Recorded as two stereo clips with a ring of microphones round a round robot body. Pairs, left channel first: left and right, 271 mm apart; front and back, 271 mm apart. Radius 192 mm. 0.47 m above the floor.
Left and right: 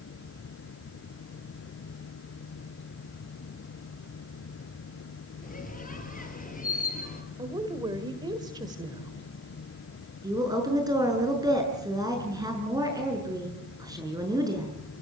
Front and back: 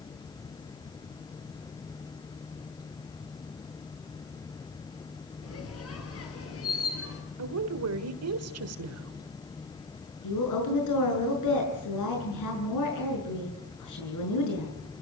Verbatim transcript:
I wonder where he is just now. You will open the door a little bit so that I can have more air to breathe. I'll show you a new den.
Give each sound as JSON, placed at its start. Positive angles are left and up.
{"t": 5.4, "sound": "a squeak", "azimuth_deg": 30, "distance_m": 5.5}
{"t": 7.4, "sound": "a woman speaking", "azimuth_deg": -165, "distance_m": 1.6}
{"t": 10.2, "sound": "a woman speaking", "azimuth_deg": -15, "distance_m": 6.5}